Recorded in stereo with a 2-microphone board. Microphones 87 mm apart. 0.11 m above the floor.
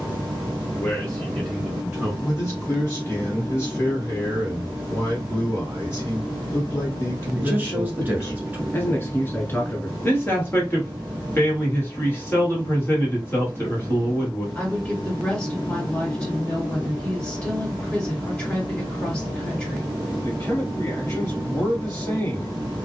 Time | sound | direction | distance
0.8 | a man speaking | 25° left (ahead or behind) | 1.6 m
2.2 | a man speaking | 35° left (ahead or behind) | 1.6 m
7.3 | a man speaking | 20° right (ahead or behind) | 1.2 m
8.7 | a man speaking | 25° left (ahead or behind) | 1.3 m
10.0 | a man speaking | 25° left (ahead or behind) | 1.5 m
14.6 | a woman speaking | 15° left (ahead or behind) | 1.7 m
20.2 | a man speaking | 35° left (ahead or behind) | 1.7 m